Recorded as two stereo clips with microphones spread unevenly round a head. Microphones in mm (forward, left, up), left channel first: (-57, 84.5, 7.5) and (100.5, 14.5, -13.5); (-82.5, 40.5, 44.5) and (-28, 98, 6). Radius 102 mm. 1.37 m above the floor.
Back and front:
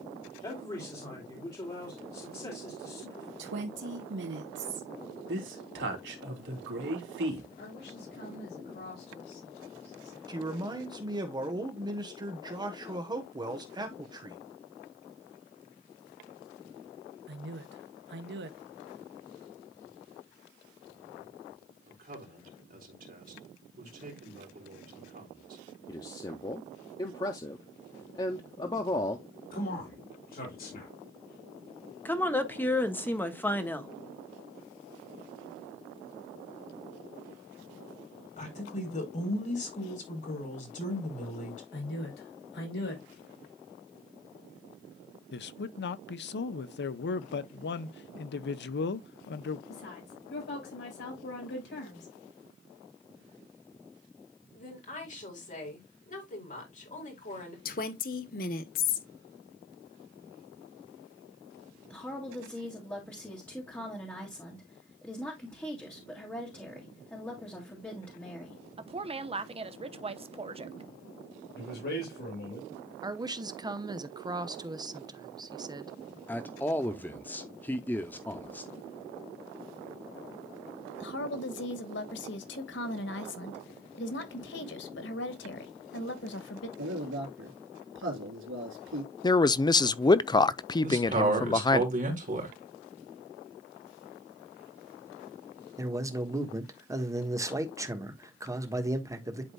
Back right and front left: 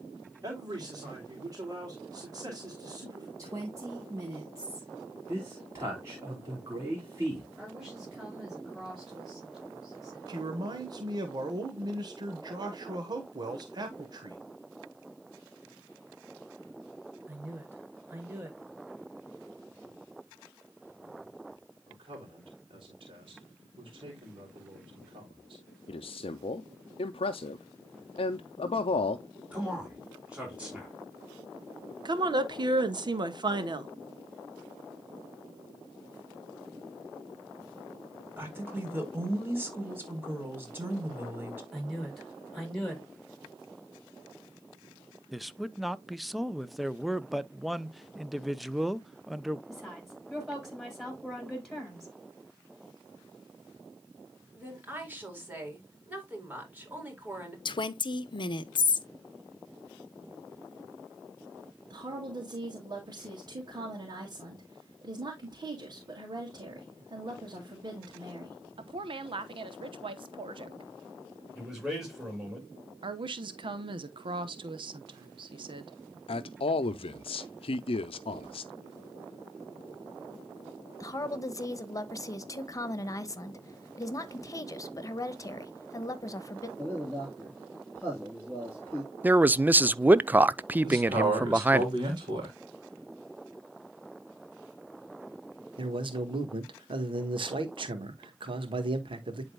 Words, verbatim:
Every society which allows successes to supervise. Twenty minutes. This touch of the grey feet. Our wishes come as a cross to us. She reminds me of our old minister Joshua Hopewell's apple tree. I knew it. I knew it. A covenant as a test was taken by the Lords and Commons. It is simple, impressive, and above all, come on, shouted Snap. Come on up here and see my fine elk. Practically the only schools for girls during the Middle Ages. I knew it. I knew it. This would not be so if there were but one individual under... Besides, your folks and myself were on good terms. Then I shall say, nothing much, only Corin... Twenty minutes. The horrible disease of leprosy is too common in Iceland. It is not contagious, but hereditary, and lepers are forbidden to marry. A poor man laughing at his rich wife's poor joke. It was raised for a moment. Our wishes come as a cross to us sometimes, he said. At all events, he is honest. The horrible disease of leprosy is too common in Iceland. It is not contagious, but hereditary, and lepers are forbidden. The little doctor, puzzled as well as peeped. There was Missus Woodcock peeping at him from behind. The intellect. There was no movement other than the slight tremor caused by the impact of the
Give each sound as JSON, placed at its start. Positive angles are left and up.
{"t": 0.4, "sound": "a man speaking", "azimuth_deg": 95, "distance_m": 3.0}
{"t": 3.4, "sound": "a woman speaking", "azimuth_deg": -10, "distance_m": 1.0}
{"t": 5.3, "sound": "a man speaking", "azimuth_deg": -20, "distance_m": 3.0}
{"t": 7.6, "sound": "a woman speaking", "azimuth_deg": 130, "distance_m": 5.0}
{"t": 10.3, "sound": "a man speaking", "azimuth_deg": 40, "distance_m": 1.2}
{"t": 17.3, "sound": "a man speaking", "azimuth_deg": -15, "distance_m": 1.2}
{"t": 21.9, "sound": "a man speaking", "azimuth_deg": 10, "distance_m": 3.5}
{"t": 25.9, "sound": "a man speaking", "azimuth_deg": -135, "distance_m": 0.5}
{"t": 29.5, "sound": "a man speaking", "azimuth_deg": 120, "distance_m": 4.5}
{"t": 32.0, "sound": "a woman speaking", "azimuth_deg": 80, "distance_m": 1.4}
{"t": 38.4, "sound": "a woman speaking", "azimuth_deg": 110, "distance_m": 4.5}
{"t": 41.7, "sound": "a man speaking", "azimuth_deg": 140, "distance_m": 4.5}
{"t": 45.3, "sound": "a man speaking", "azimuth_deg": 130, "distance_m": 0.7}
{"t": 49.7, "sound": "a woman speaking", "azimuth_deg": 140, "distance_m": 6.5}
{"t": 54.5, "sound": "a woman speaking", "azimuth_deg": 110, "distance_m": 4.0}
{"t": 57.6, "sound": "a woman speaking", "azimuth_deg": -155, "distance_m": 0.7}
{"t": 61.9, "sound": "a woman speaking", "azimuth_deg": 75, "distance_m": 2.5}
{"t": 68.8, "sound": "a woman speaking", "azimuth_deg": 35, "distance_m": 0.9}
{"t": 71.5, "sound": "a man speaking", "azimuth_deg": 130, "distance_m": 7.0}
{"t": 73.0, "sound": "a woman speaking", "azimuth_deg": 45, "distance_m": 0.9}
{"t": 76.3, "sound": "a man speaking", "azimuth_deg": -120, "distance_m": 0.6}
{"t": 81.0, "sound": "a woman speaking", "azimuth_deg": -175, "distance_m": 1.1}
{"t": 86.8, "sound": "a man speaking", "azimuth_deg": -50, "distance_m": 3.0}
{"t": 89.2, "sound": "a man speaking", "azimuth_deg": 90, "distance_m": 0.5}
{"t": 90.8, "sound": "a man speaking", "azimuth_deg": 15, "distance_m": 3.5}
{"t": 95.8, "sound": "a man speaking", "azimuth_deg": 50, "distance_m": 1.5}